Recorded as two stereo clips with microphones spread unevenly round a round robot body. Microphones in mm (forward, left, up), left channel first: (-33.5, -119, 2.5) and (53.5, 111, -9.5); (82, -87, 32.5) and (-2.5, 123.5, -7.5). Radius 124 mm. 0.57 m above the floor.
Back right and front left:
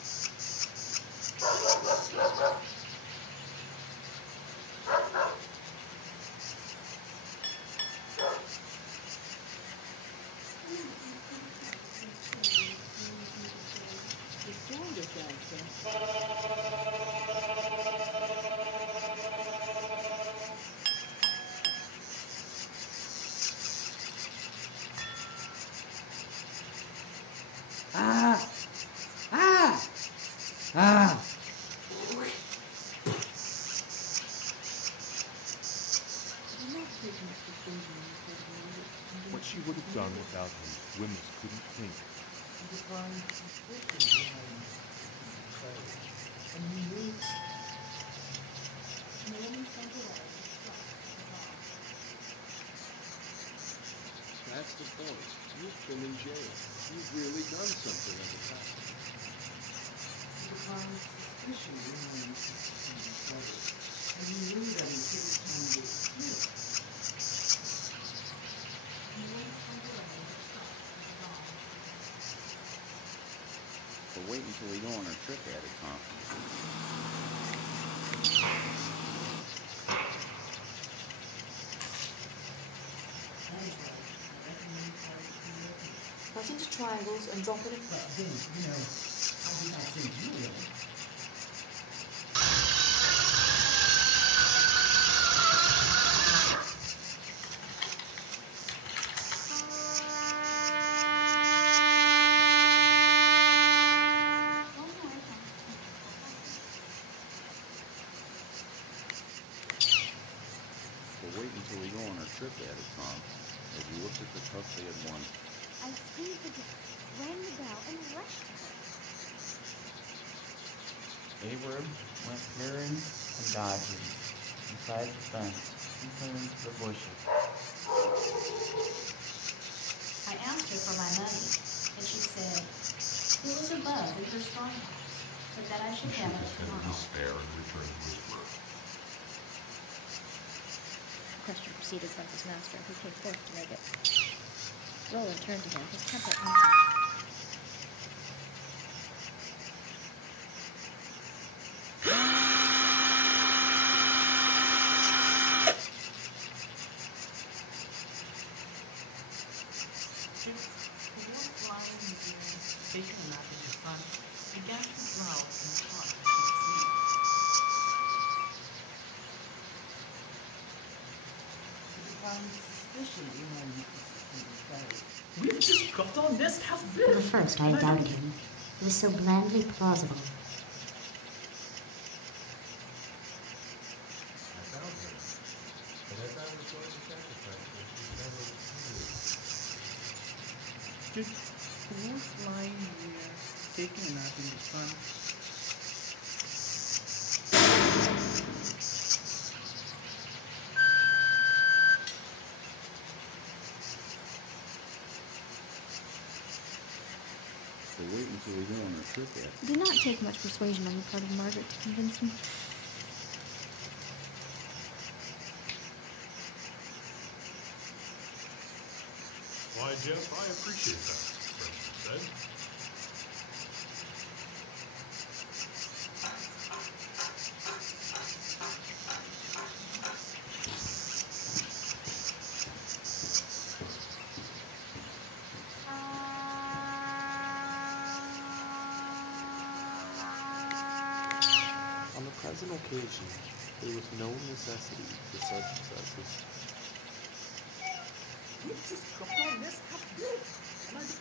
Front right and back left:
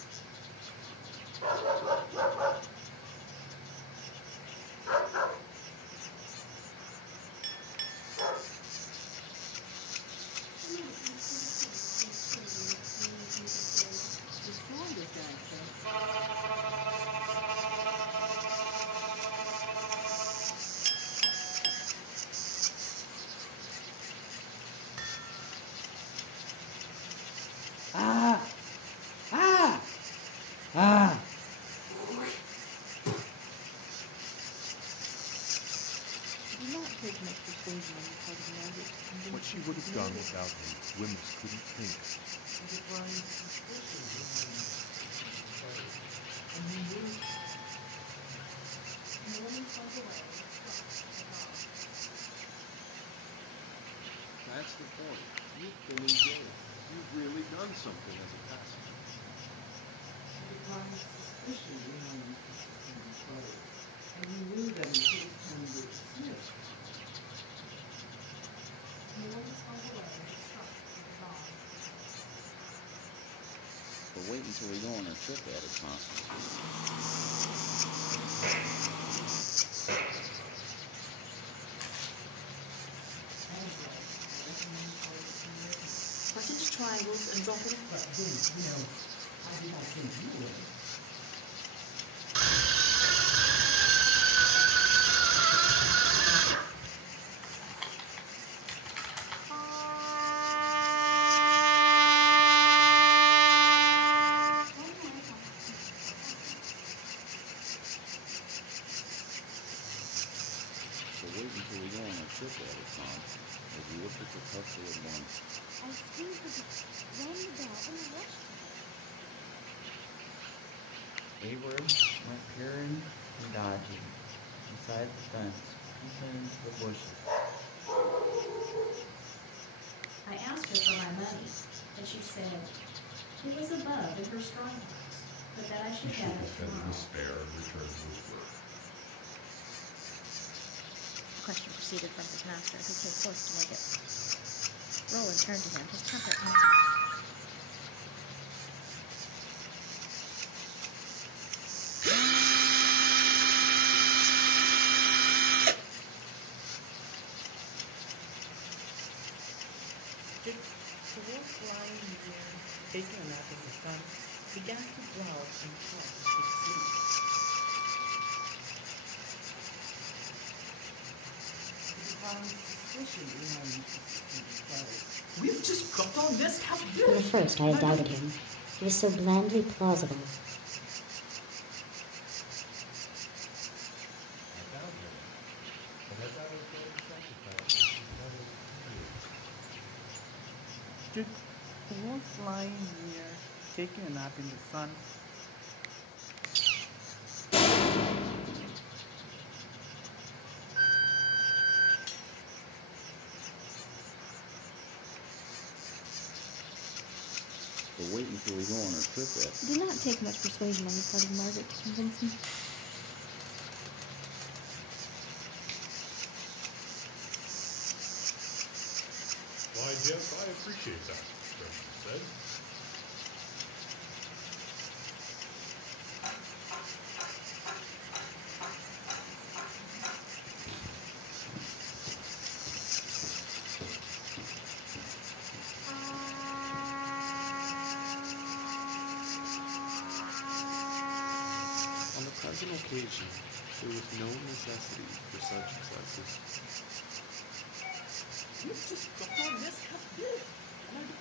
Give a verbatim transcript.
Ah! Ah! Ah! What she would have done without him, Wemyss couldn't think. That's the point. You've been in jail. You've really done something as a pastor. Because suspicion remained such a close, and he knew that until his term was dismissed. Nolan slunk away and was struck with the gong. But wait until we go on our trip, added Tom. That is right. I recommend Paris to American. Cut into triangles and drop it. But then, you know, I did not send you away. But wait until we go on our trip, added Tom, as he looked at the cuff they had won. I squeezed the door, rang the bell, and rushed to her. Abram went peering and dodging beside the fence, peeping into the bushes. I asked her for my money, and she said it was above in her strongbox, but that I should have it tomorrow. He shook his head in despair and returned to his work. A question proceeded from his master, who came forth to make it. Roland turned to him, his temper angry. Dick, who was lying in bed, taking a nap in the sun, began to growl and thought he could sleep. The department's suspicion remains a September close. We've just dropped our nest house bill. From the first, I had doubted him. He was so blandly plausible. I found her, and as I was going to sacrifice her, she fluttered tears. Dick, who was lying near, taking a nap in the sun. But wait until we go on our trip, Ed. It did not take much persuasion on the part of Margaret to convince me. Why, Jeff, I appreciate that, Frenchman said. On the present occasion, there was no necessity for such excesses. We've just dropped our nest house bill, and I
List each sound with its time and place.
1.4 s a dog barking: straight behind, 3 m; by 8.4 s 80° right, 5.5 m
7.4 s a clink: 165° left, 1.8 m
10.6 s a woman speaking: 115° right, 8 m
14.4 s a woman speaking: 50° right, 1.3 m
15.8 s a violin: 140° left, 0.8 m
20.9 s a clink: 55° left, 0.5 m
25.0 s a chime: 85° left, 2 m
27.9 s a scream: 130° right, 0.8 m
31.9 s throat clearing: 85° right, 6 m
36.5 s a woman speaking: 35° left, 1.2 m
39.3 s a man speaking: 85° right, 0.6 m
42.6 s a woman speaking: 35° right, 2.5 m
47.2 s a clink: 100° right, 3.5 m
49.2 s a woman speaking: 45° right, 5 m
54.5 s a man speaking: 70° right, 1.1 m
60.4 s a woman speaking: 125° right, 10 m
69.1 s a woman speaking: 85° right, 7 m
74.2 s a man speaking: 10° right, 0.8 m
76.1 s a hair dryer: 70° right, 3 m
78.4 s a gunshot: 75° left, 3 m
81.8 s a splash: 90° right, 4 m
83.5 s a woman speaking: 85° right, 9 m
86.3 s a woman speaking: 35° right, 2 m
87.9 s a man speaking: 85° right, 3.5 m
92.3 s a scream: 95° left, 1.9 m
97.4 s typing on a keyboard: 160° right, 3 m
99.5 s a trumpet: 120° left, 1.2 m
104.7 s a woman speaking: 95° right, 5.5 m
111.2 s a man speaking: 155° left, 0.8 m
115.8 s a woman speaking: 160° left, 1.0 m
121.4 s a man speaking: 20° right, 2.5 m
127.2 s a dog barking: 140° right, 8.5 m
130.3 s a woman speaking: 120° right, 6 m
136.0 s a man speaking: 125° right, 3 m
141.4 s a woman speaking: 60° right, 1.1 m
145.8 s a camera shutter: 80° left, 1.5 m
152.0 s a drill: 150° left, 0.5 m
160.4 s a man speaking: 60° left, 2 m
166.2 s a flute: 135° right, 0.7 m
172.0 s a woman speaking: 175° right, 3 m
175.4 s a man speaking: 75° right, 3 m
177.1 s a woman speaking: 50° left, 1.8 m
184.5 s a man speaking: 10° right, 5.5 m
188.1 s a bird: 100° left, 1.7 m
191.1 s a man speaking: 50° left, 1.3 m
197.5 s a door slam: 140° right, 1.0 m
200.8 s a flute: 165° left, 0.6 m
202.1 s cutlery clinking: 60° right, 2.5 m
208.0 s a man speaking: 50° left, 0.8 m
209.6 s a woman speaking: 130° right, 0.8 m
212.4 s frying: 25° left, 2 m
215.7 s a finger snap: 165° left, 1.0 m
219.7 s a man speaking: 125° right, 2.5 m
226.2 s ticking: 85° right, 7 m
230.5 s footsteps: straight behind, 1.1 m; by 236.8 s 160° right, 4 m
235.8 s a trumpet: 110° right, 8 m
242.1 s a man speaking: 35° right, 1.2 m
245.4 s a cat meowing: 115° right, 1.6 m
248.6 s a man speaking: 5° right, 1.9 m